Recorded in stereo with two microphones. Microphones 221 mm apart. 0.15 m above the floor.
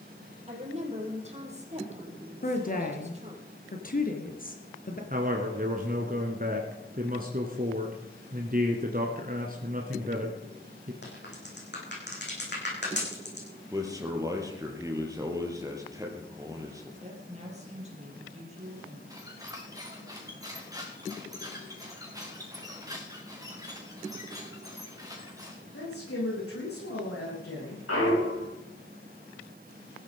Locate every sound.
0.5 s a woman speaking: 30° right (ahead or behind), 5 m
2.4 s a woman speaking: 40° left (ahead or behind), 3 m
5.1 s a man speaking: 40° right (ahead or behind), 2 m
11.0 s a crack: 50° left (ahead or behind), 7.5 m
13.7 s a man speaking: 15° right (ahead or behind), 4 m
17.0 s a woman speaking: 30° right (ahead or behind), 4.5 m
19.1 s a squeak: 15° right (ahead or behind), 4 m
25.7 s a man speaking: 80° left, 9 m
27.9 s a clunk: 75° left (ahead or behind), 6.5 m